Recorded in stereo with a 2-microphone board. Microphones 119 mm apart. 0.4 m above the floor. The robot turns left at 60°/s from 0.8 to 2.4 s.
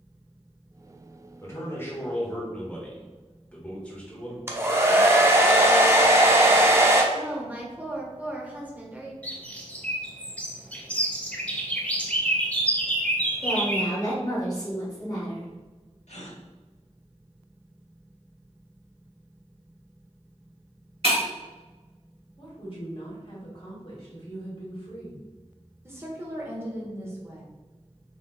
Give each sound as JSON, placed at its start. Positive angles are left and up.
{"t": 1.4, "sound": "a man speaking", "side_deg": 20, "distance_m": 1.2}
{"t": 4.5, "sound": "a hair dryer", "side_deg": -20, "distance_m": 0.7}
{"t": 7.1, "sound": "a woman speaking", "side_deg": -15, "distance_m": 1.0}
{"t": 9.2, "sound": "a bird", "side_deg": 10, "distance_m": 0.8}
{"t": 13.4, "sound": "a woman speaking", "side_deg": 30, "distance_m": 1.4}
{"t": 16.1, "sound": "a gasp", "side_deg": 70, "distance_m": 0.8}
{"t": 21.0, "sound": "breaking glass", "side_deg": -50, "distance_m": 1.4}
{"t": 22.4, "sound": "a woman speaking", "side_deg": 50, "distance_m": 1.7}
{"t": 25.9, "sound": "a woman speaking", "side_deg": -20, "distance_m": 0.9}